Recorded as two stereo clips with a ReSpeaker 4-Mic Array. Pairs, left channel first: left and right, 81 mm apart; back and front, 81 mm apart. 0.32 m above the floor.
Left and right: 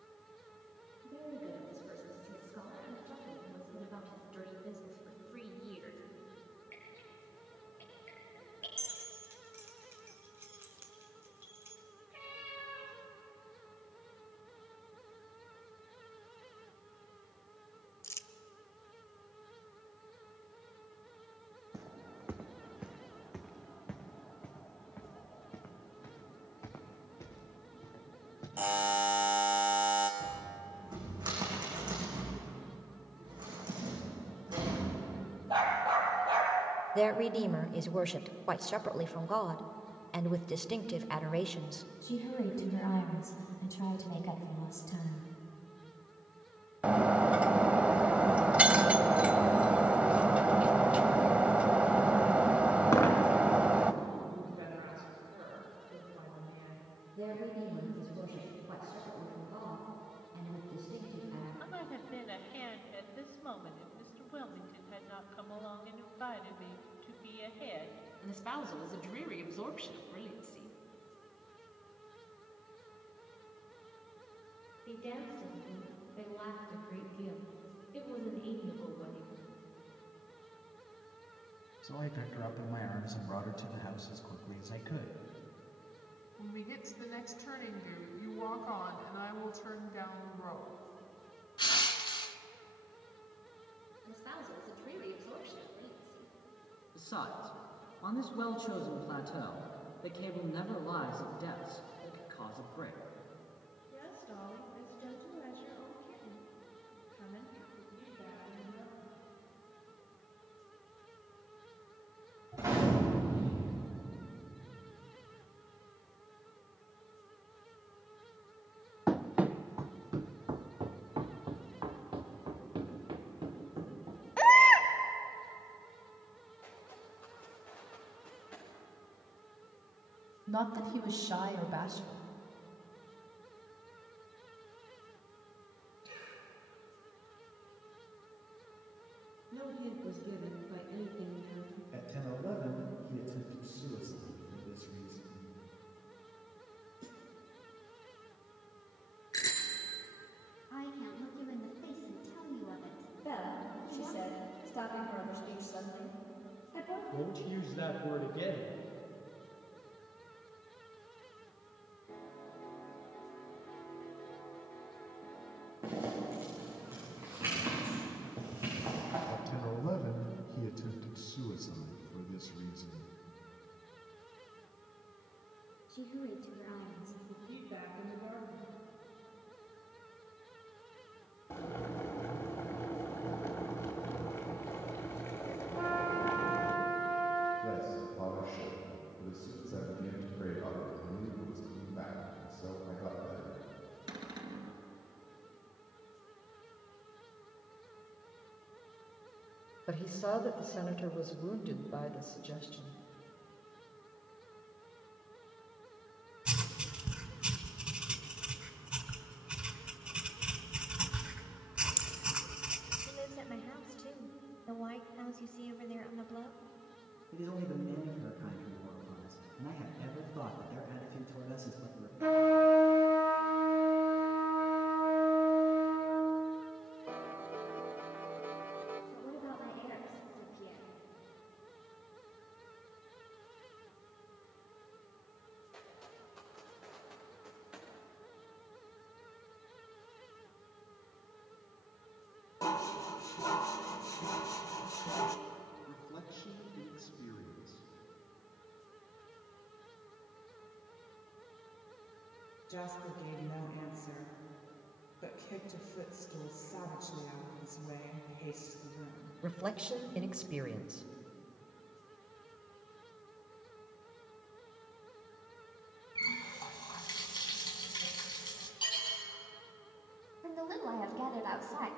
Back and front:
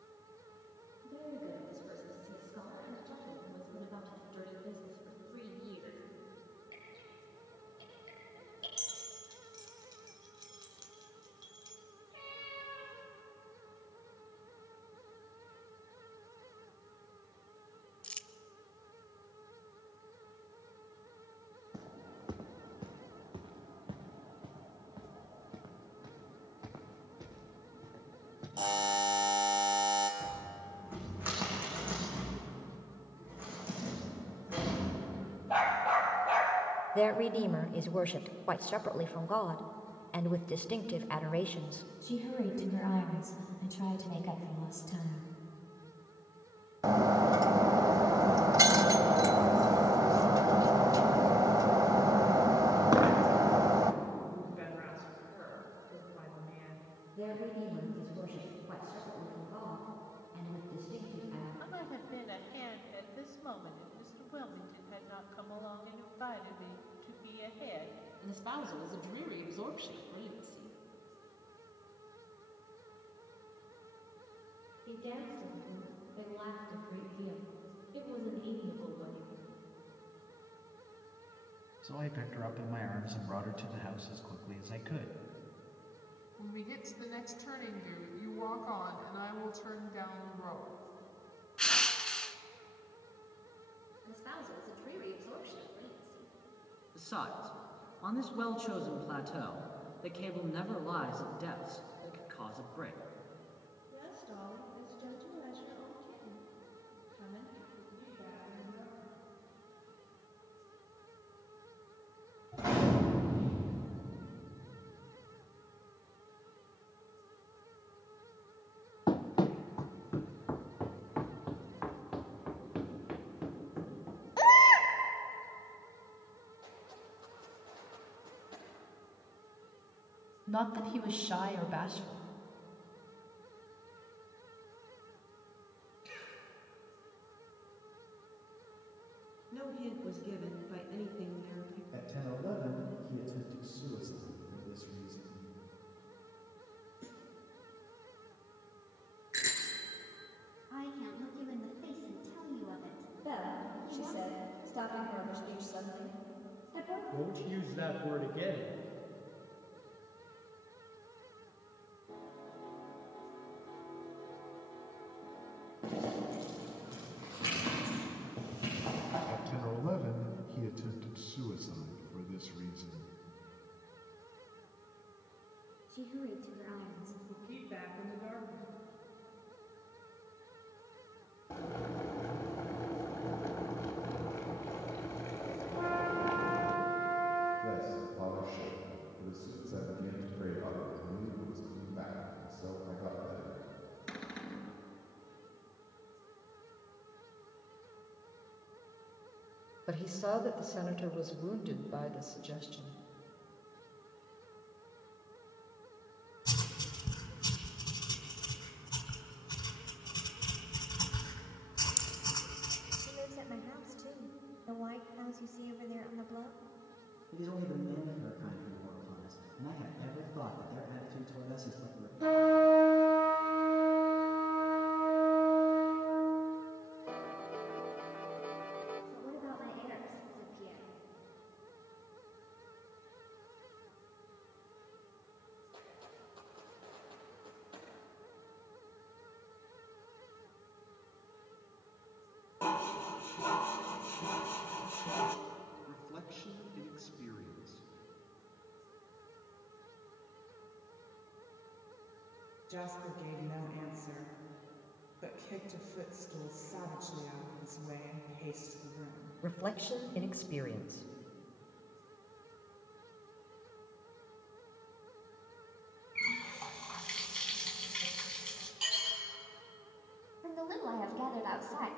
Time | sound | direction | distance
1.0 | a woman speaking | 50° right | 5 m
6.7 | dripping | 25° left | 6.5 m
8.8 | keys jangling | 30° right | 1.9 m
12.1 | a cat meowing | 25° right | 6 m
18.0 | crumpling | 115° left | 0.5 m
21.7 | footsteps | 40° right | 1.5 m
28.6 | a buzzer | 25° right | 2 m
30.2 | a cupboard door | 65° right | 7.5 m
35.5 | a dog barking | 75° right | 4.5 m
37.0 | a woman speaking | 170° left | 0.8 m
42.0 | a woman speaking | 125° left | 2.5 m
46.8 | breaking glass | 20° right | 0.9 m
52.9 | a dropped coin | 40° left | 1.4 m
54.3 | a woman speaking | 100° right | 5.5 m
57.2 | a woman speaking | 65° right | 4 m
61.6 | a woman speaking | 150° left | 1.7 m
68.2 | a woman speaking | 10° left | 2.5 m
74.9 | a woman speaking | 10° left | 8.5 m
81.8 | a man speaking | 70° left | 2.5 m
86.4 | a woman speaking | 135° left | 2 m
91.6 | crushing | 100° left | 0.7 m
94.0 | a woman speaking | 55° right | 4 m
97.0 | a man speaking | 95° left | 3 m
103.9 | a woman speaking | 25° left | 5 m
107.8 | a woman speaking | 10° right | 7.5 m
112.5 | a gunshot | 45° right | 10 m
119.1 | running footsteps | straight behind | 0.7 m
124.4 | a baby crying | 165° left | 1.3 m
126.6 | footsteps | 20° left | 10 m
130.5 | a woman speaking | 75° right | 1.8 m
136.1 | a cough | 85° right | 5 m
139.5 | a woman speaking | 80° right | 4 m
141.9 | a man speaking | 35° right | 7.5 m
147.0 | a snare drum | 60° right | 3 m
149.3 | a bicycle bell | 50° left | 3.5 m
150.7 | a woman speaking | 45° left | 2.5 m
153.2 | a woman speaking | 35° left | 8 m
157.1 | a woman speaking | 60° left | 4 m
162.1 | a piano | 20° left | 5 m
165.8 | a zipper | 40° right | 9.5 m
169.3 | a man speaking | 70° left | 2.5 m
175.9 | a woman speaking | 55° left | 3 m
177.3 | a woman speaking | 75° right | 6.5 m
181.5 | boiling | 135° left | 2.0 m
185.7 | a trumpet | 20° right | 10 m
187.6 | a man speaking | 20° left | 9 m
194.1 | a cupboard door | 105° right | 2 m
199.9 | a woman speaking | 65° left | 1.2 m
206.4 | writing | 165° right | 1.7 m
213.1 | a woman speaking | 20° left | 1.5 m
217.3 | a man speaking | 35° right | 3 m
222.2 | a trumpet | 35° right | 5 m
227.1 | a piano | 55° right | 1.2 m
229.1 | a woman speaking | 50° left | 6 m
235.7 | footsteps | 10° left | 7 m
242.6 | dishes clattering | 125° left | 1.2 m
245.9 | a man speaking | 95° left | 3.5 m
252.7 | a woman speaking | 50° left | 5 m
259.4 | a man speaking | 150° right | 1.2 m
266.1 | a running tap | 100° left | 1.9 m
268.8 | dishes clattering | 80° left | 6.5 m
270.4 | a woman speaking | 45° right | 2.5 m